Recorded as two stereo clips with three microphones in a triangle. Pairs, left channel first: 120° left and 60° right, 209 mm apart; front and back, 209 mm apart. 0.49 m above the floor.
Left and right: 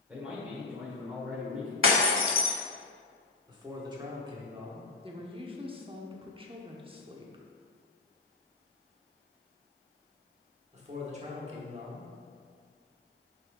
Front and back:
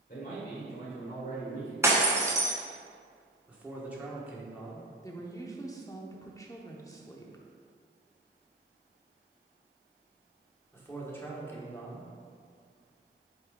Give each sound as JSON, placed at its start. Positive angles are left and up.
{"t": 0.1, "sound": "a man speaking", "azimuth_deg": 20, "distance_m": 1.7}
{"t": 1.8, "sound": "breaking glass", "azimuth_deg": 105, "distance_m": 1.1}
{"t": 3.5, "sound": "a man speaking", "azimuth_deg": -105, "distance_m": 1.1}
{"t": 5.0, "sound": "a woman speaking", "azimuth_deg": -50, "distance_m": 0.8}
{"t": 10.7, "sound": "a man speaking", "azimuth_deg": -70, "distance_m": 1.2}